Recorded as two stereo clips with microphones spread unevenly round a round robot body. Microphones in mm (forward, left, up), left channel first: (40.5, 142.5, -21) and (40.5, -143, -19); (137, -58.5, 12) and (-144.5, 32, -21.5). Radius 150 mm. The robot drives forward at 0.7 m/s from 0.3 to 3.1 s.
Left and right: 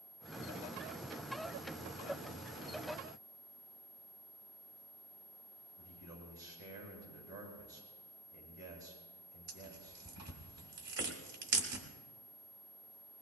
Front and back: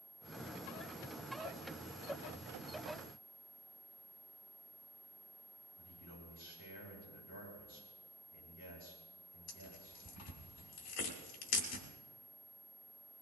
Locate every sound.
5.8 s a man speaking: 75° right, 9.5 m
9.5 s tearing paper: 60° right, 2.5 m